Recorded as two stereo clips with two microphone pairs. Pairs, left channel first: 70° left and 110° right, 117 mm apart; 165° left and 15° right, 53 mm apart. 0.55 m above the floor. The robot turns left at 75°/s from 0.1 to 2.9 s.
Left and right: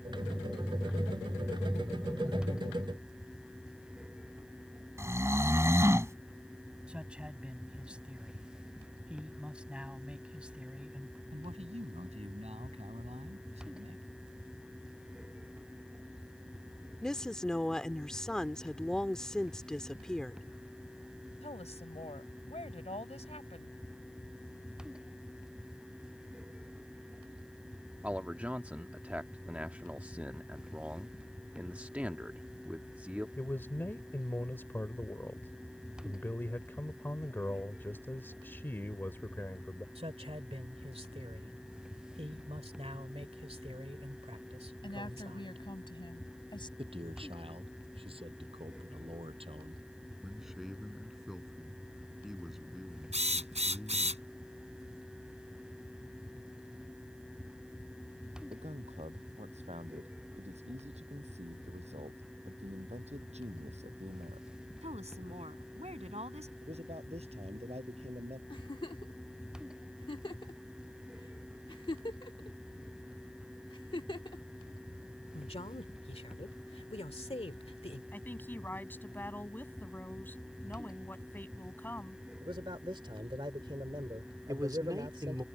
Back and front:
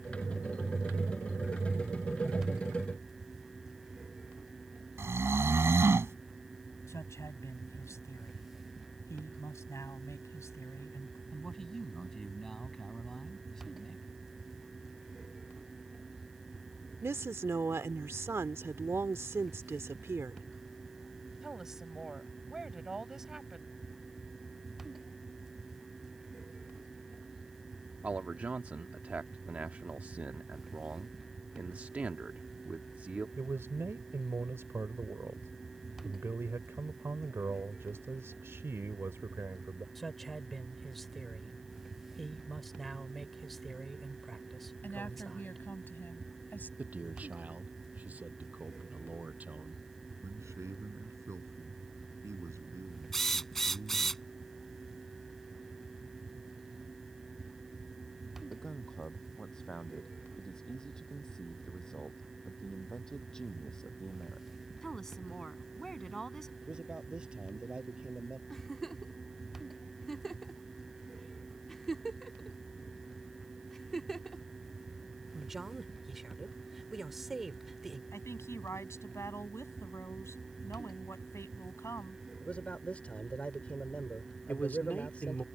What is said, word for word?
Such had been his theory. He must now make his theory. And, and what are you going to do now, Caroline? said Dick. Missus Noah and her sons had long since disappeared. Tell us some more. Where did all this happen? Oliver Johnson attacked the national sin and wrong in the Standard with zeal. It was night in Mona's part of the world, and Billy had come upon the girl just as she was preparing for bed. Such had been his theory. He must now make his theory in practice. And after we are come to him, as the dear child, she said to Cope in a lower tone. When shaven and filthy, he was really completely. The Gun Club, once founded, it is easy to conceive the result of the inventive genius of the American. Tell us some more. Where did all this... It was about this time that I became a method. John, he shouted, we are saved. The... I think he rides to battle with the Rose, knowing what fate will come. It was about this time that I became a member of it the Rivermouth Center.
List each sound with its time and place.
5.0 s snoring: 45° right
6.9 s a man speaking: 170° left
11.3 s a man speaking: 120° right
17.0 s a woman speaking: 15° right
21.4 s a woman speaking: 65° left
28.0 s a man speaking: 50° right
33.4 s a man speaking: straight ahead
40.0 s a man speaking: 115° right
44.8 s a woman speaking: 110° left
46.8 s a man speaking: 75° right
50.2 s a man speaking: 25° right
53.1 s a drill: 115° right
58.5 s a man speaking: 120° right
64.8 s a woman speaking: 120° right
66.6 s a man speaking: 90° right
68.5 s a giggle: 85° left
75.3 s a man speaking: 70° left
78.1 s a woman speaking: 140° left
82.4 s a man speaking: 140° right
84.5 s a man speaking: 155° right